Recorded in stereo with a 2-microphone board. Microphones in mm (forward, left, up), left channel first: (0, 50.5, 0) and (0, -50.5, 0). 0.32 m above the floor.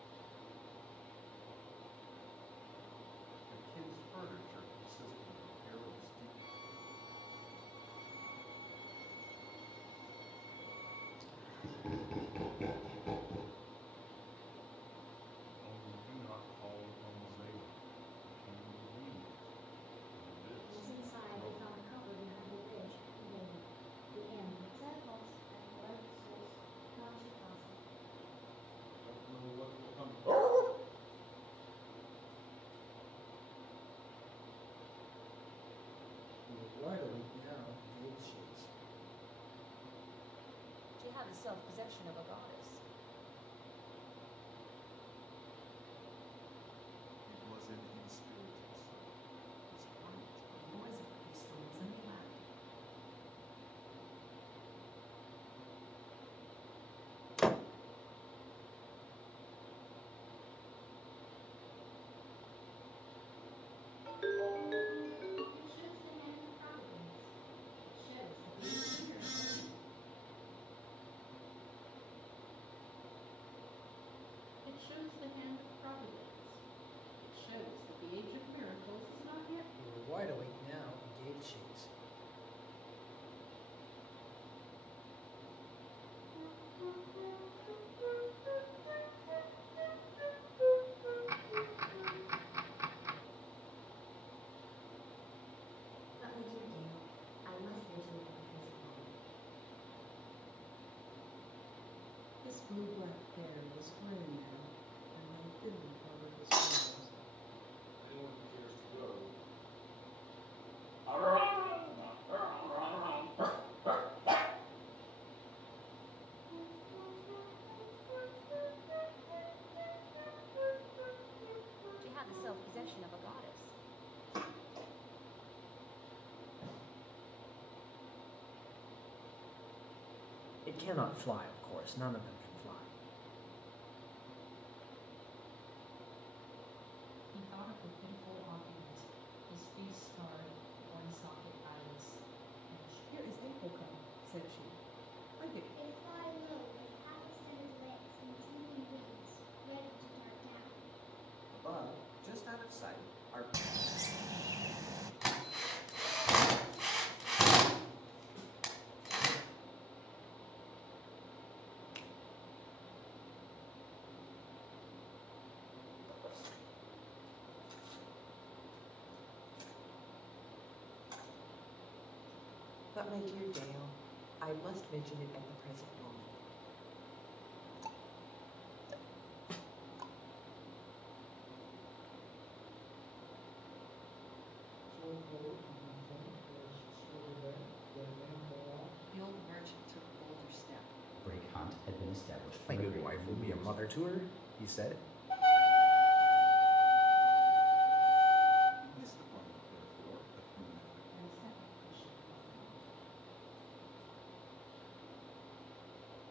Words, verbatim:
McKinn's furniture consisted of a pair of steep only do not call upon Zayla. McKinn believed in this. Once inside, they found a cupboard behind the bridge and waited. The end. Xanatos had polite sus non si pasa. Don't know what will come from it. He was right awake now, gave shakes. She had the self-possession of a goddess. It was an inspiriting sight. His bright The boys have heard these stories and they laughed. It shows the hand of Providence. It shows that we are here. It shows the hand of Providence. It shows that the age of miracles is not yet. We were wide awake now and gave shakes. But my dear Dale, I must enter it at the present moment. His blue-black hair was gray now and lay thinly over his brows. If anyone cares to go. She had the self-possession of a goddess. It cannot fly, of course. None of them can fly. He thought of the pitiful occupant, his face scarred, one-socket eyeless, and sh- Here is April coming, said she. I did. They fly low with half-extended legs and drooping wings, ready to dart down. Above, just out of sight, are... But my dear Dale, I must mention it at the present moment. The old merchant took a bolder step. Break hunt had been established. My good wife will be a mother to her, he said. He missed the point, therefore, a few minutes ago. And a second cushion fell down.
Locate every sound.
3.5 s a man speaking: 15° right (ahead or behind), 2 m
6.4 s a violin: 55° right (ahead or behind), 3 m
11.2 s laughter: 5° left (ahead or behind), 4 m
15.6 s a man speaking: 5° right (ahead or behind), 1.3 m
20.6 s a woman speaking: 25° right (ahead or behind), 5 m
24.7 s a woman speaking: 15° right (ahead or behind), 2 m
28.9 s a man speaking: 30° right (ahead or behind), 6 m
30.2 s a dog barking: 50° right (ahead or behind), 2.5 m
36.5 s a man speaking: 40° right (ahead or behind), 3.5 m
41.0 s a woman speaking: 40° right (ahead or behind), 1.1 m
47.3 s a man speaking: 40° right (ahead or behind), 1.9 m
50.5 s a woman speaking: 40° right (ahead or behind), 2.5 m
57.4 s a door slam: 5° left (ahead or behind), 0.5 m
64.1 s a ringtone: centre (ahead or behind), 2.0 m
65.5 s a woman speaking: 65° right (ahead or behind), 3 m
68.6 s a phone buzzing: 50° right (ahead or behind), 5.5 m
74.7 s a woman speaking: 55° right (ahead or behind), 4.5 m
79.8 s a man speaking: centre (ahead or behind), 1.6 m
86.3 s a flute: 40° right (ahead or behind), 4.5 m
91.3 s ticking: 30° right (ahead or behind), 0.7 m
96.2 s a woman speaking: 15° right (ahead or behind), 4.5 m
102.4 s a woman speaking: 60° right (ahead or behind), 2.5 m
106.5 s breaking glass: 5° right (ahead or behind), 4 m
108.0 s a man speaking: 50° right (ahead or behind), 5 m
111.1 s a dog barking: 60° right (ahead or behind), 2.5 m
116.5 s a flute: 50° right (ahead or behind), 5 m
122.0 s a woman speaking: 15° right (ahead or behind), 0.8 m
124.3 s a pop: 45° right (ahead or behind), 3.5 m
126.6 s a gunshot: 15° right (ahead or behind), 7.5 m
130.7 s a man speaking: 20° left (ahead or behind), 1.0 m
137.3 s a woman speaking: 50° right (ahead or behind), 2.5 m
143.1 s a woman speaking: 45° right (ahead or behind), 1.3 m
145.8 s a woman speaking: 65° right (ahead or behind), 4.5 m
151.5 s a man speaking: 25° right (ahead or behind), 2.5 m
153.5 s a bird: 35° right (ahead or behind), 0.6 m
155.2 s a drill: centre (ahead or behind), 2.5 m
158.3 s a snare drum: 20° right (ahead or behind), 5.5 m
161.9 s a finger snap: 20° left (ahead or behind), 1.4 m
166.1 s keys jangling: 55° right (ahead or behind), 2.5 m
172.9 s a woman speaking: centre (ahead or behind), 1.3 m
177.8 s ticking: 35° right (ahead or behind), 0.6 m
179.5 s a snare drum: 15° left (ahead or behind), 0.6 m
184.9 s a man speaking: 30° right (ahead or behind), 6.5 m
189.1 s a woman speaking: 20° right (ahead or behind), 2.5 m
191.2 s a man speaking: 5° left (ahead or behind), 1.5 m
192.7 s a man speaking: 20° left (ahead or behind), 1.0 m
195.3 s a trumpet: 75° left (ahead or behind), 0.7 m
198.8 s a man speaking: 25° right (ahead or behind), 2.5 m
201.1 s a woman speaking: 30° right (ahead or behind), 6.5 m